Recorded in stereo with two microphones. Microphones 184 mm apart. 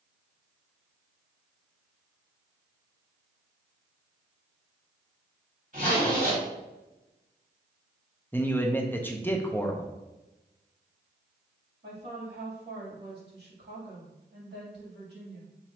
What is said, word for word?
Then you admit that you did quarrel. I thought of how far it was to Chicago and then to Virginia.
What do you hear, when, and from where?
5.7 s a zipper: 50° right (ahead or behind), 1.9 m
8.3 s a man speaking: 10° left (ahead or behind), 0.5 m
11.8 s a woman speaking: 70° right (ahead or behind), 1.7 m